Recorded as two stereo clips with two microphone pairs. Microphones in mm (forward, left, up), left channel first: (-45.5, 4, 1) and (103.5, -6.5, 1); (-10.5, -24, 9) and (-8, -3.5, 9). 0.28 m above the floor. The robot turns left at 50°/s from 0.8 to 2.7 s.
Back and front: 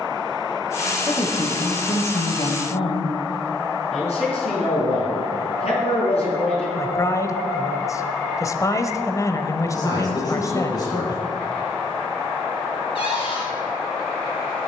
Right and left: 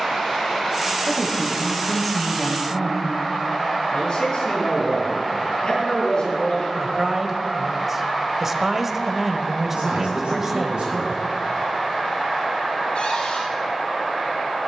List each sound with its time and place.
1.1 s a woman speaking: 130° right, 1.2 m; by 3.2 s 150° left, 1.2 m
3.9 s a man speaking: 145° right, 3.5 m
6.8 s a man speaking: 135° left, 1.0 m
9.7 s a man speaking: 115° left, 3 m
12.9 s a cupboard door: 130° right, 4.5 m